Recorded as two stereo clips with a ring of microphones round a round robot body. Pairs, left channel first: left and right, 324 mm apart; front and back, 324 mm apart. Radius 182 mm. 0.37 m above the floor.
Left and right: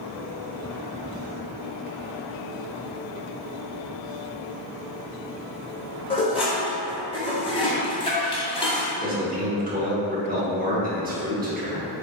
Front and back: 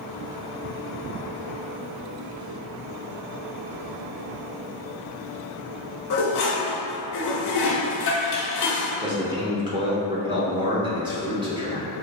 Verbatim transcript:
Does the beam toil repel more than its fruits attract?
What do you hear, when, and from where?
6.1 s dishes clattering: 15° left, 0.9 m
9.0 s a man speaking: 120° right, 0.8 m